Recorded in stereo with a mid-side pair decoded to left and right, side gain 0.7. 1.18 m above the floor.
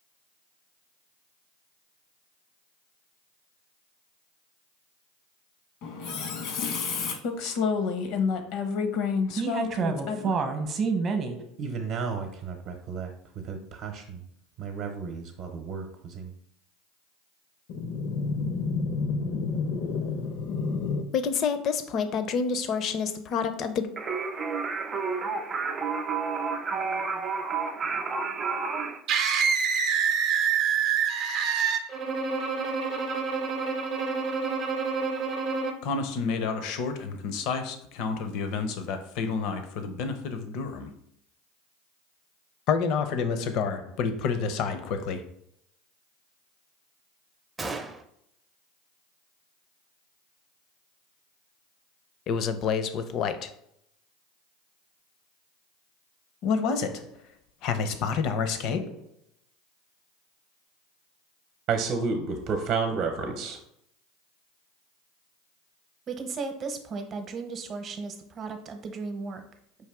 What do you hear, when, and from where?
5.8 s a running tap: 65° left, 0.9 m
7.2 s a woman speaking: 65° left, 0.7 m
9.4 s a woman speaking: 40° right, 0.9 m
11.6 s a man speaking: 55° right, 0.7 m
17.7 s breathing: 65° left, 0.6 m
21.1 s a woman speaking: 50° left, 0.5 m
24.0 s singing: 30° right, 0.7 m
29.1 s a scream: 60° right, 0.7 m
31.9 s a violin: 40° right, 0.7 m
35.8 s a man speaking: 65° left, 0.7 m
42.7 s a man speaking: 60° left, 0.6 m
47.6 s a gunshot: 20° right, 0.5 m
52.3 s a man speaking: 50° left, 0.5 m
56.4 s a man speaking: 60° left, 0.7 m
61.7 s a man speaking: 50° right, 0.7 m
66.1 s a woman speaking: 40° right, 0.8 m